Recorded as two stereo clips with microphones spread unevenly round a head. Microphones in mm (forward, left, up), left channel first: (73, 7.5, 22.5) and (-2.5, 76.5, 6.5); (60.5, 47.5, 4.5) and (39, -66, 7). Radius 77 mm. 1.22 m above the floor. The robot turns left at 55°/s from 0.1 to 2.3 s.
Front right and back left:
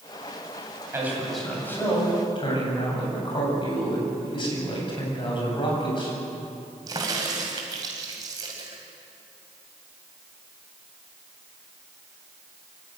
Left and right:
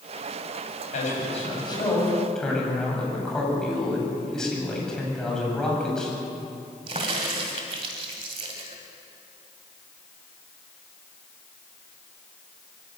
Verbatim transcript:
As for the sun itself, turning around like a cartwheel, it seemed like ten thousand rockets.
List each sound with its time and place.
0.9 s a man speaking: 70° left, 8.5 m; by 6.1 s 5° right, 8.5 m
6.9 s a crack: 155° right, 2 m